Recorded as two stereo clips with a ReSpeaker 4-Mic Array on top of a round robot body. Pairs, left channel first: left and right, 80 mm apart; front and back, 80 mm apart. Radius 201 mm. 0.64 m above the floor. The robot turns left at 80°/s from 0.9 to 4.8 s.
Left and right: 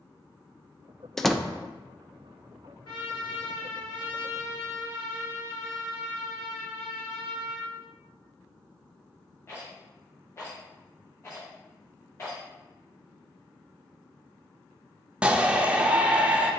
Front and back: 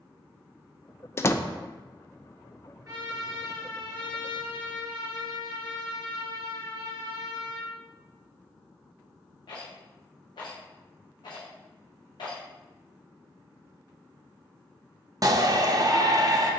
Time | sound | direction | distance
1.2 | a door slam | 10° left | 0.5 m
2.9 | a trumpet | 125° left | 0.7 m
9.5 | a rattle | 30° left | 0.6 m
15.2 | a shout | 165° right | 0.6 m